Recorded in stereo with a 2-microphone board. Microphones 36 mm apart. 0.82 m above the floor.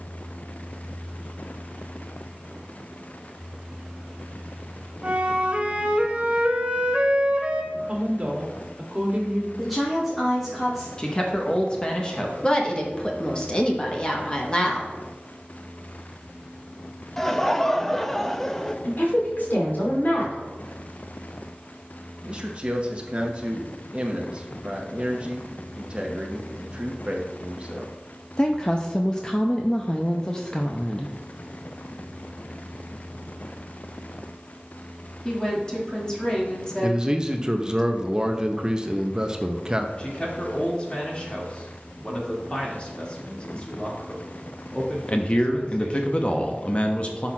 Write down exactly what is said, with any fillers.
The child's eyes caught... She kept her old Spanish hoe. But it didn't put most anybody out, I allow. And everything stands on a map. Mister Childs has come to eminence by energy, integrity, and true faith in himself. That custom was common in the Highlands of Scotland. He went to Prince Ring and said, "It is easy to observe the large increase in investment of capital." She kept her old Spanish house, one of the finest specimens in Sulaco. Open and here, in the thick of it all, a man was plucked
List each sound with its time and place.
5.0 s a flute: 35° right (ahead or behind), 0.7 m
7.7 s a woman speaking: 35° right (ahead or behind), 2 m
9.6 s a woman speaking: centre (ahead or behind), 2.5 m
11.0 s a man speaking: 25° left (ahead or behind), 0.9 m
12.4 s a woman speaking: 25° left (ahead or behind), 1.0 m
17.2 s laughter: 10° left (ahead or behind), 0.6 m
18.9 s a woman speaking: 55° left (ahead or behind), 3 m
22.2 s a man speaking: 30° right (ahead or behind), 1.0 m
28.4 s a woman speaking: 25° left (ahead or behind), 0.5 m
35.2 s a woman speaking: 20° left (ahead or behind), 1.9 m
36.8 s a man speaking: 20° right (ahead or behind), 0.6 m
40.0 s a man speaking: 30° left (ahead or behind), 2 m
45.1 s a man speaking: 35° left (ahead or behind), 0.8 m